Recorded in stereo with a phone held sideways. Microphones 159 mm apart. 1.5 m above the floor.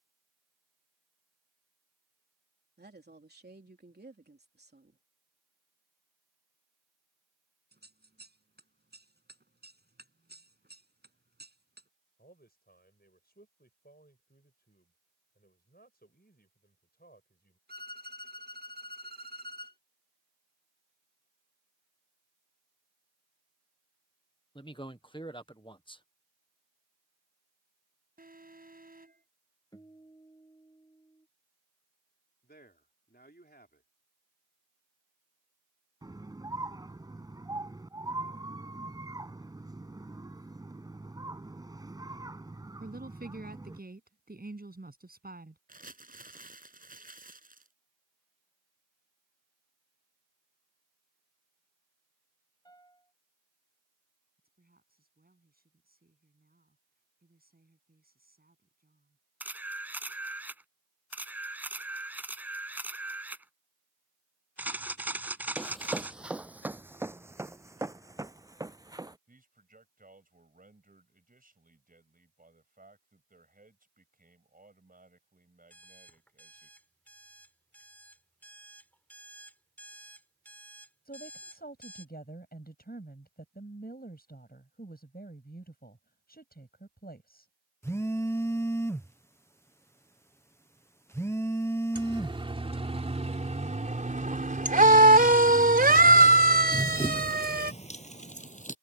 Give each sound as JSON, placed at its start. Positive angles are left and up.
{"t": 2.8, "sound": "a woman speaking", "side_deg": -80}
{"t": 7.7, "sound": "scissors", "side_deg": -85}
{"t": 12.2, "sound": "a man speaking", "side_deg": 70}
{"t": 17.7, "sound": "a violin", "side_deg": -75}
{"t": 24.6, "sound": "a man speaking", "side_deg": 30}
{"t": 28.2, "sound": "an alarm", "side_deg": -60}
{"t": 29.7, "sound": "a guitar", "side_deg": 25}
{"t": 32.4, "sound": "a man speaking", "side_deg": 75}
{"t": 36.0, "sound": "a scream", "side_deg": -20}
{"t": 42.8, "sound": "a woman speaking", "side_deg": -65}
{"t": 45.7, "sound": "crumpling", "side_deg": -60}
{"t": 52.6, "sound": "a piano", "side_deg": 25}
{"t": 54.4, "sound": "a woman speaking", "side_deg": -70}
{"t": 59.4, "sound": "a camera shutter", "side_deg": -10}
{"t": 65.6, "sound": "running footsteps", "side_deg": 5}
{"t": 69.3, "sound": "a man speaking", "side_deg": -60}
{"t": 75.7, "sound": "an alarm clock", "side_deg": 10}
{"t": 81.0, "sound": "a woman speaking", "side_deg": 70}
{"t": 87.8, "sound": "a phone buzzing", "side_deg": 15}
{"t": 92.0, "sound": "a siren", "side_deg": -30}
{"t": 96.7, "sound": "running footsteps", "side_deg": 20}